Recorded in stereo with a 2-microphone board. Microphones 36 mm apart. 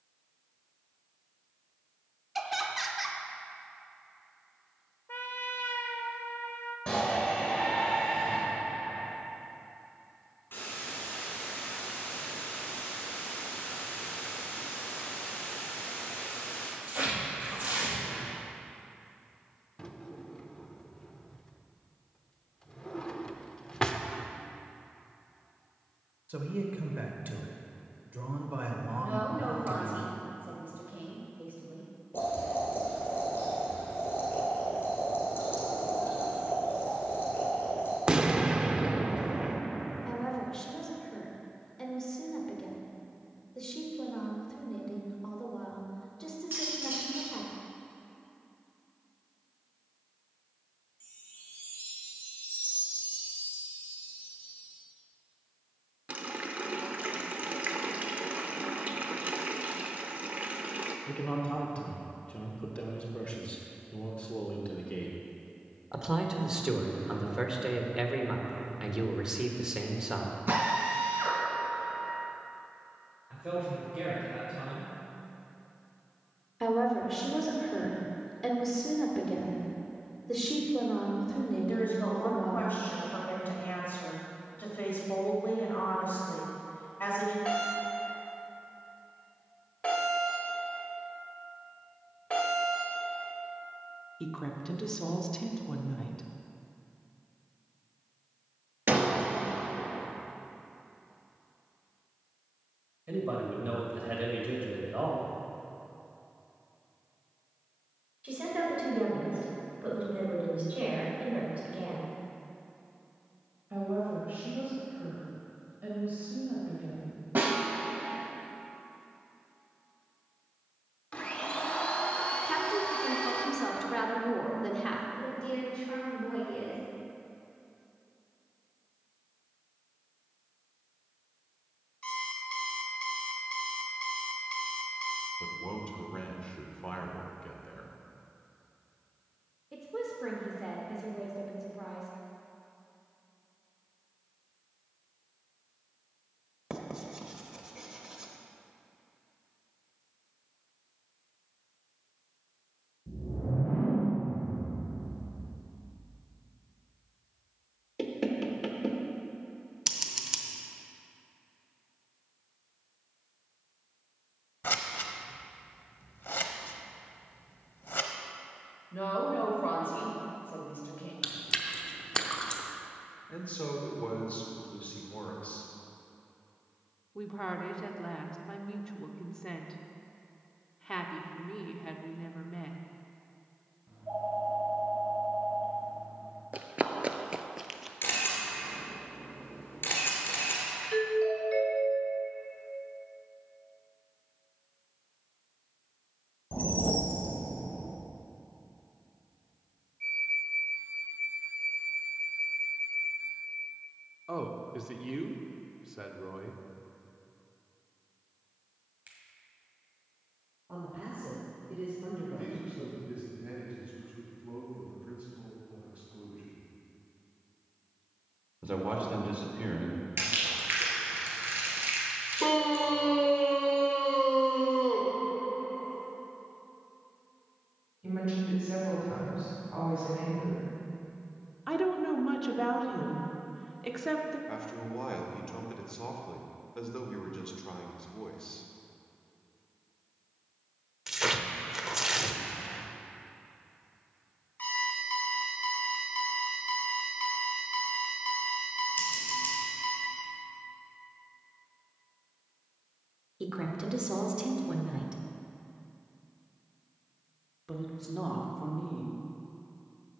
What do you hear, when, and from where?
2.4 s laughter: 5° right (ahead or behind), 0.9 m
5.1 s a trumpet: 80° left, 0.5 m
6.9 s a shout: 25° left (ahead or behind), 1.8 m
10.5 s a hiss: 85° left, 2.5 m
16.8 s tearing paper: 55° right (ahead or behind), 3.5 m
19.8 s a drawer: 20° left (ahead or behind), 0.5 m
26.3 s a man speaking: 55° right (ahead or behind), 1.2 m
29.0 s a woman speaking: 65° right (ahead or behind), 1.8 m
32.1 s boiling: 85° left, 2.5 m
38.1 s an explosion: 25° right (ahead or behind), 0.6 m
40.1 s a woman speaking: 15° left (ahead or behind), 1.5 m
46.5 s cutlery clinking: 70° right (ahead or behind), 3 m
51.0 s a chime: 65° left (ahead or behind), 3 m
56.1 s a running tap: 45° right (ahead or behind), 0.6 m
61.1 s a man speaking: 35° left (ahead or behind), 0.9 m
65.9 s a man speaking: 20° right (ahead or behind), 1.1 m
70.5 s a drill: 80° right, 3.5 m
73.3 s a man speaking: 35° right (ahead or behind), 2.5 m
76.6 s a woman speaking: centre (ahead or behind), 1.5 m
81.7 s a woman speaking: 65° left (ahead or behind), 1.8 m
87.5 s a doorbell: 35° left (ahead or behind), 2 m
94.2 s a woman speaking: 15° left (ahead or behind), 0.8 m
98.9 s breaking glass: 75° right (ahead or behind), 2.5 m
103.1 s a man speaking: 60° right (ahead or behind), 1.9 m
108.2 s a woman speaking: 45° right (ahead or behind), 2.5 m
113.7 s a woman speaking: 60° right (ahead or behind), 2.5 m
117.3 s a snare drum: 70° right (ahead or behind), 3 m
121.1 s a blender: 35° left (ahead or behind), 1.0 m
122.5 s a woman speaking: 10° left (ahead or behind), 1.0 m
125.2 s a woman speaking: 25° left (ahead or behind), 2.0 m
132.0 s an alarm clock: 35° left (ahead or behind), 1.0 m
135.4 s a man speaking: 30° left (ahead or behind), 1.0 m
139.7 s a woman speaking: 5° right (ahead or behind), 0.9 m
146.7 s writing: 25° right (ahead or behind), 1.0 m
153.1 s a whoosh: 65° left (ahead or behind), 2.0 m
158.0 s knocking: centre (ahead or behind), 0.9 m
159.9 s scissors: 15° right (ahead or behind), 0.7 m
164.6 s scissors: 75° left (ahead or behind), 0.6 m
168.9 s a woman speaking: 60° left (ahead or behind), 1.7 m
171.2 s chewing: 25° left (ahead or behind), 0.7 m
173.3 s a man speaking: 45° left (ahead or behind), 1.4 m
177.2 s a woman speaking: 20° left (ahead or behind), 0.7 m
183.9 s a phone ringing: 65° right (ahead or behind), 1.7 m
186.5 s running footsteps: 45° right (ahead or behind), 0.6 m; by 187.9 s 5° right (ahead or behind), 0.7 m
188.0 s a camera shutter: 80° left, 2 m
190.9 s a doorbell: 35° left (ahead or behind), 1.6 m
196.5 s a whoosh: 55° left (ahead or behind), 0.9 m
200.0 s a flute: 25° left (ahead or behind), 1.0 m
204.3 s a man speaking: 15° right (ahead or behind), 0.7 m
209.1 s a finger snap: 45° right (ahead or behind), 1.8 m
210.7 s a man speaking: 50° right (ahead or behind), 1.4 m
212.3 s a man speaking: 40° right (ahead or behind), 3 m
218.6 s a man speaking: 45° right (ahead or behind), 1.2 m
220.2 s crumpling: 85° right, 2.5 m
222.4 s a scream: 25° left (ahead or behind), 1.5 m
228.0 s a woman speaking: 35° right (ahead or behind), 3.5 m
231.7 s a woman speaking: 5° left (ahead or behind), 0.8 m
234.5 s a man speaking: 20° left (ahead or behind), 0.9 m
241.1 s tearing paper: 10° right (ahead or behind), 0.6 m
244.6 s an alarm clock: 60° left (ahead or behind), 1.3 m
249.0 s scissors: 65° left (ahead or behind), 2.5 m
253.4 s a woman speaking: 25° right (ahead or behind), 1.0 m
257.7 s a man speaking: centre (ahead or behind), 1.1 m